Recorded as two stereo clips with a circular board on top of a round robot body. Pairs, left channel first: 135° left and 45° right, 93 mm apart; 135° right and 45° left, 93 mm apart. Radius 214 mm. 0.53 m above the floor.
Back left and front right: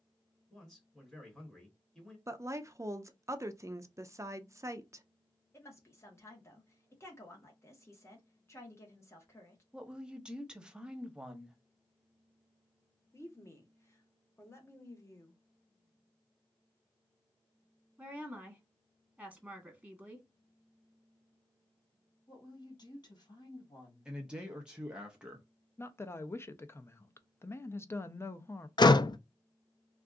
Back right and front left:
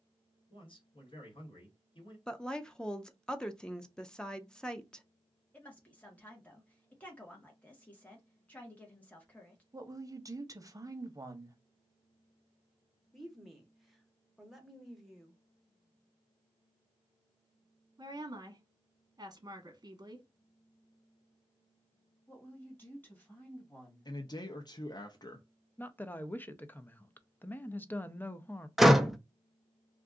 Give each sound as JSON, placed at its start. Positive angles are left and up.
{"t": 0.5, "sound": "a man speaking", "azimuth_deg": -135, "distance_m": 1.9}
{"t": 2.3, "sound": "a woman speaking", "azimuth_deg": -60, "distance_m": 0.6}
{"t": 5.5, "sound": "a woman speaking", "azimuth_deg": 165, "distance_m": 1.3}
{"t": 9.7, "sound": "a woman speaking", "azimuth_deg": 30, "distance_m": 1.0}
{"t": 13.1, "sound": "a woman speaking", "azimuth_deg": 135, "distance_m": 1.4}
{"t": 18.0, "sound": "a woman speaking", "azimuth_deg": 30, "distance_m": 1.1}
{"t": 22.3, "sound": "a woman speaking", "azimuth_deg": 160, "distance_m": 1.9}
{"t": 24.1, "sound": "a man speaking", "azimuth_deg": -120, "distance_m": 0.8}
{"t": 25.8, "sound": "a woman speaking", "azimuth_deg": 170, "distance_m": 0.7}
{"t": 28.8, "sound": "a door slam", "azimuth_deg": 130, "distance_m": 0.6}